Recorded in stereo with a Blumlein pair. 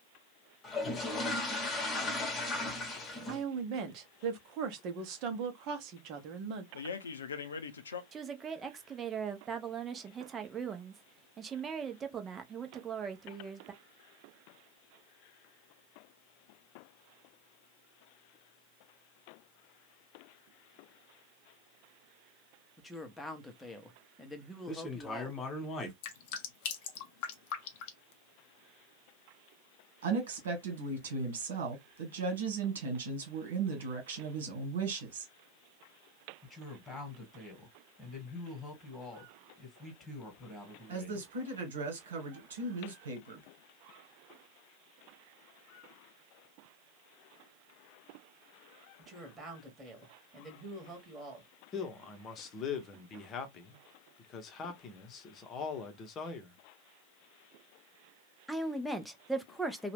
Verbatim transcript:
I only meant that of course they will stumble across each other in the... The Yankees are getting ready to chop... She was a great excavator of Babylonish and Hittite ruins, and she married a diplomat who went to glory three years back. But you are bound to fail, and then who will this help you entire out? Modern life. Unexpectedly to himself, the judge's intentions were in the direction of his own wishes. But you are bound to fail, and then who will help you all if we too are put out of the way? As this printed address covered two newspapers. But you are bound to fail, and then who will help you all? Still, I must live and be happy, because happiness is all I desire. I only meant that of course they would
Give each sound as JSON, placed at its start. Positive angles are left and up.
{"t": 0.6, "sound": "a toilet flushing", "azimuth_deg": 20, "distance_m": 1.2}
{"t": 3.3, "sound": "a woman speaking", "azimuth_deg": -40, "distance_m": 0.9}
{"t": 6.7, "sound": "a man speaking", "azimuth_deg": 70, "distance_m": 0.6}
{"t": 8.1, "sound": "a woman speaking", "azimuth_deg": -20, "distance_m": 0.7}
{"t": 22.8, "sound": "a woman speaking", "azimuth_deg": 5, "distance_m": 0.9}
{"t": 24.7, "sound": "a man speaking", "azimuth_deg": 20, "distance_m": 1.4}
{"t": 26.0, "sound": "dripping", "azimuth_deg": 45, "distance_m": 0.6}
{"t": 30.0, "sound": "a woman speaking", "azimuth_deg": -60, "distance_m": 1.6}
{"t": 36.4, "sound": "a woman speaking", "azimuth_deg": 10, "distance_m": 1.6}
{"t": 40.9, "sound": "a man speaking", "azimuth_deg": -60, "distance_m": 1.5}
{"t": 49.0, "sound": "a woman speaking", "azimuth_deg": -15, "distance_m": 1.3}
{"t": 51.7, "sound": "a man speaking", "azimuth_deg": 30, "distance_m": 0.9}
{"t": 58.5, "sound": "a woman speaking", "azimuth_deg": 0, "distance_m": 0.6}